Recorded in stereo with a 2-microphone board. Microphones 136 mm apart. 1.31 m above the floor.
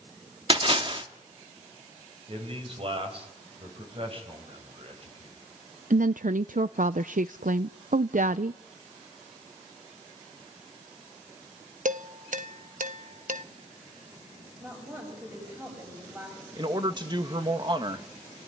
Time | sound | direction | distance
0.5 | a splash | 40° right (ahead or behind) | 1.6 m
2.3 | a man speaking | 45° right (ahead or behind) | 6.5 m
5.9 | a woman speaking | 80° right | 0.5 m
11.8 | dishes clattering | 75° right (ahead or behind) | 1.1 m
14.6 | a woman speaking | 20° right (ahead or behind) | 7.5 m
16.6 | a man speaking | 35° right (ahead or behind) | 1.7 m